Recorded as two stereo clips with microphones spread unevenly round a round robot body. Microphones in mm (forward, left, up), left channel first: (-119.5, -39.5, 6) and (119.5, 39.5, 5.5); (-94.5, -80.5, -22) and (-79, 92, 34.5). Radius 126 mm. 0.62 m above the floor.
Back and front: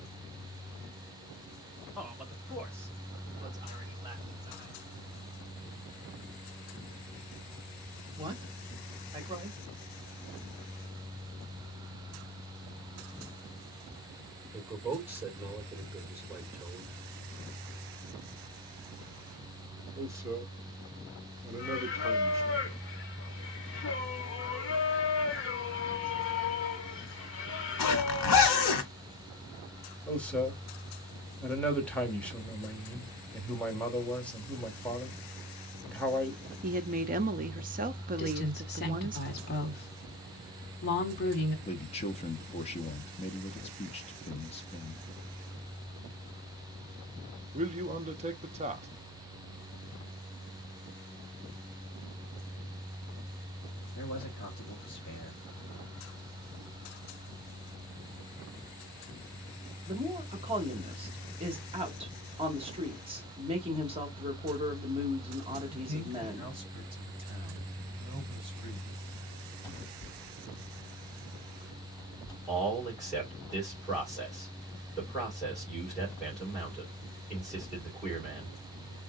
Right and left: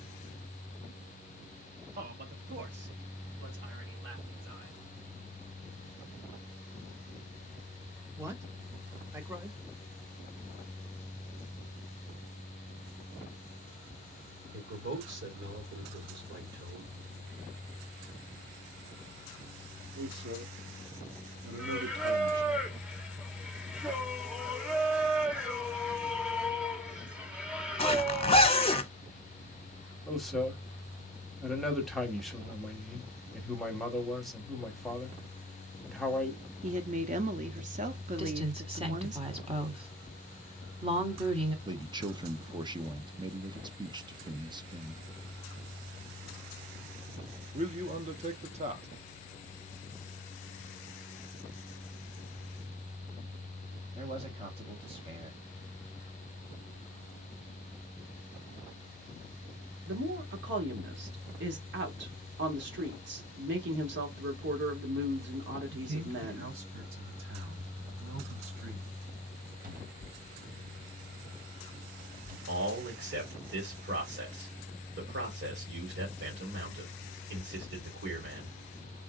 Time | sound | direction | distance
2.0 | a man speaking | 105° left | 1.1 m
8.2 | a man speaking | 15° right | 1.0 m
14.5 | a man speaking | 100° left | 2.5 m
19.9 | a man speaking | 95° left | 1.5 m
21.6 | singing | 175° right | 1.1 m
27.8 | a zipper | 155° right | 1.1 m
30.1 | a man speaking | 85° right | 1.2 m
36.6 | a woman speaking | 35° left | 0.7 m
38.2 | a woman speaking | 150° left | 1.5 m
41.6 | a man speaking | 160° left | 0.7 m
47.5 | a man speaking | 35° left | 0.6 m
54.0 | a man speaking | 145° left | 1.5 m
59.9 | a woman speaking | 80° left | 1.4 m
65.7 | a man speaking | 85° left | 3 m
69.6 | a cupboard door | 120° left | 1.1 m
72.5 | a man speaking | 105° left | 2.5 m